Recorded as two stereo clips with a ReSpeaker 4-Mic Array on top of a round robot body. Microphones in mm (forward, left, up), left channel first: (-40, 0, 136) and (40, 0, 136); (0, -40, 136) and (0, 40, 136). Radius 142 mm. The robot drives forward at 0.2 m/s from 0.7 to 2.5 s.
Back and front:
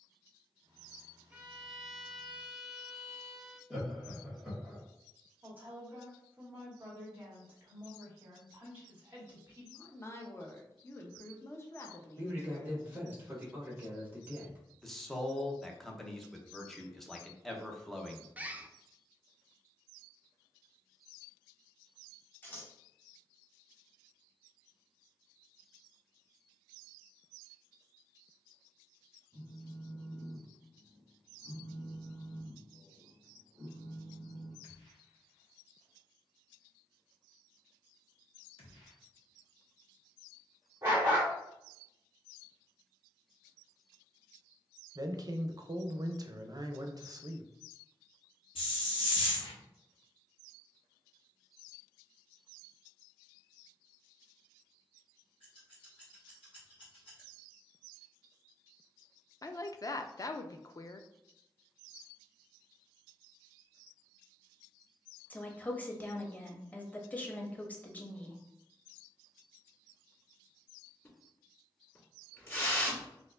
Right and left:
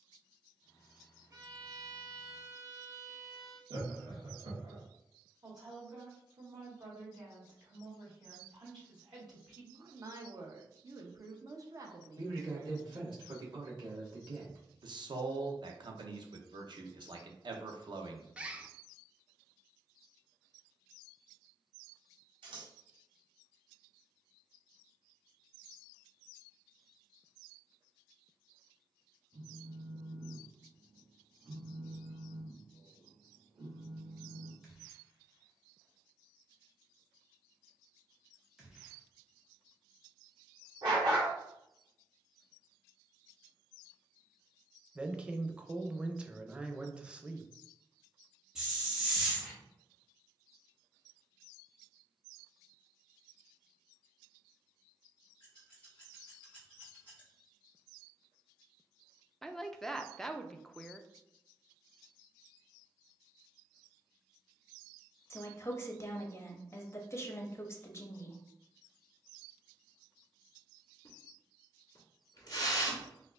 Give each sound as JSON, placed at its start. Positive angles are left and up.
{"t": 1.3, "sound": "a violin", "azimuth_deg": 70, "distance_m": 0.9}
{"t": 3.7, "sound": "laughter", "azimuth_deg": 80, "distance_m": 1.4}
{"t": 5.4, "sound": "a woman speaking", "azimuth_deg": 65, "distance_m": 1.9}
{"t": 9.7, "sound": "a woman speaking", "azimuth_deg": 130, "distance_m": 0.8}
{"t": 12.2, "sound": "a man speaking", "azimuth_deg": 65, "distance_m": 1.6}
{"t": 14.8, "sound": "a man speaking", "azimuth_deg": 95, "distance_m": 0.8}
{"t": 18.4, "sound": "a bird", "azimuth_deg": 35, "distance_m": 0.6}
{"t": 22.4, "sound": "scissors", "azimuth_deg": 115, "distance_m": 0.8}
{"t": 29.3, "sound": "a phone buzzing", "azimuth_deg": 75, "distance_m": 1.9}
{"t": 34.6, "sound": "a gunshot", "azimuth_deg": 170, "distance_m": 0.8}
{"t": 40.8, "sound": "a dog barking", "azimuth_deg": 65, "distance_m": 1.1}
{"t": 45.0, "sound": "a man speaking", "azimuth_deg": 15, "distance_m": 0.6}
{"t": 48.5, "sound": "a hiss", "azimuth_deg": 175, "distance_m": 0.5}
{"t": 55.4, "sound": "scissors", "azimuth_deg": -165, "distance_m": 1.4}
{"t": 59.4, "sound": "a woman speaking", "azimuth_deg": -170, "distance_m": 0.5}
{"t": 65.3, "sound": "a woman speaking", "azimuth_deg": -120, "distance_m": 0.9}
{"t": 71.0, "sound": "a splash", "azimuth_deg": -120, "distance_m": 1.6}